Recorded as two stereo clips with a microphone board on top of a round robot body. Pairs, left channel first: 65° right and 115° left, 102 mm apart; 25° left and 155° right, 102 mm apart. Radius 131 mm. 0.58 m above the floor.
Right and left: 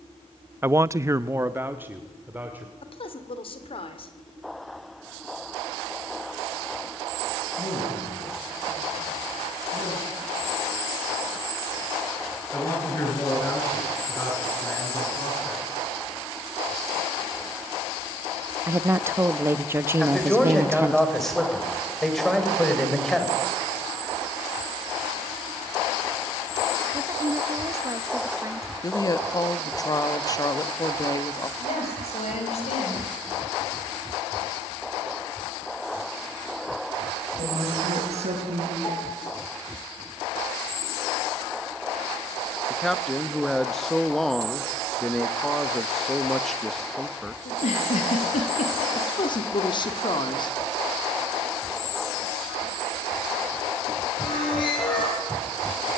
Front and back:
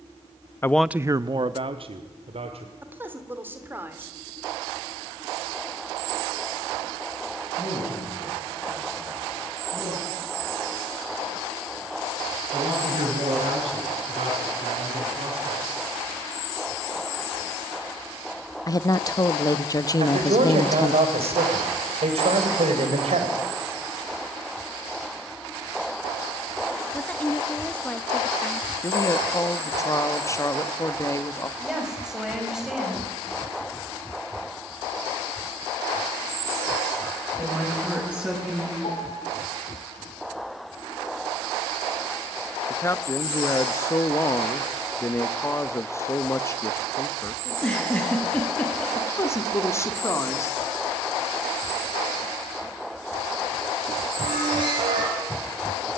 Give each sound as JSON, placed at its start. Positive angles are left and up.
{"t": 0.6, "sound": "a man speaking", "azimuth_deg": 65, "distance_m": 0.6}
{"t": 2.8, "sound": "a woman speaking", "azimuth_deg": -90, "distance_m": 3.0}
{"t": 7.6, "sound": "a man speaking", "azimuth_deg": -45, "distance_m": 7.5}
{"t": 12.5, "sound": "a man speaking", "azimuth_deg": -130, "distance_m": 10.0}
{"t": 18.7, "sound": "a woman speaking", "azimuth_deg": 55, "distance_m": 0.8}
{"t": 20.0, "sound": "a man speaking", "azimuth_deg": -155, "distance_m": 3.5}
{"t": 26.9, "sound": "a woman speaking", "azimuth_deg": 90, "distance_m": 1.1}
{"t": 28.8, "sound": "a woman speaking", "azimuth_deg": -30, "distance_m": 1.0}
{"t": 31.6, "sound": "a woman speaking", "azimuth_deg": -70, "distance_m": 5.0}
{"t": 37.4, "sound": "a woman speaking", "azimuth_deg": 120, "distance_m": 8.5}
{"t": 38.8, "sound": "a piano", "azimuth_deg": -5, "distance_m": 6.5}
{"t": 42.7, "sound": "a man speaking", "azimuth_deg": 15, "distance_m": 0.9}
{"t": 47.5, "sound": "a giggle", "azimuth_deg": -55, "distance_m": 4.0}
{"t": 49.0, "sound": "a woman speaking", "azimuth_deg": -35, "distance_m": 1.8}
{"t": 54.2, "sound": "a squeak", "azimuth_deg": -110, "distance_m": 7.5}